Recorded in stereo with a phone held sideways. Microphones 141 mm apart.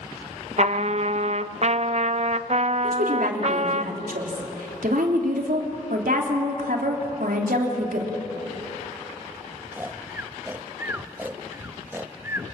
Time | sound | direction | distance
0.6 | a trumpet | 50° right (ahead or behind) | 0.7 m
2.8 | a woman speaking | 85° right | 3.5 m
9.7 | snoring | 15° right (ahead or behind) | 0.7 m